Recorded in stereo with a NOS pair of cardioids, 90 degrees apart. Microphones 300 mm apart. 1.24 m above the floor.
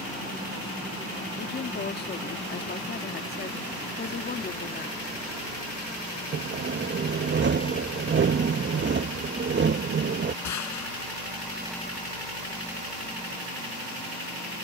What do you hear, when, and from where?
1.4 s a woman speaking: 35° left
6.3 s sawing: 40° right
10.4 s a gunshot: 65° left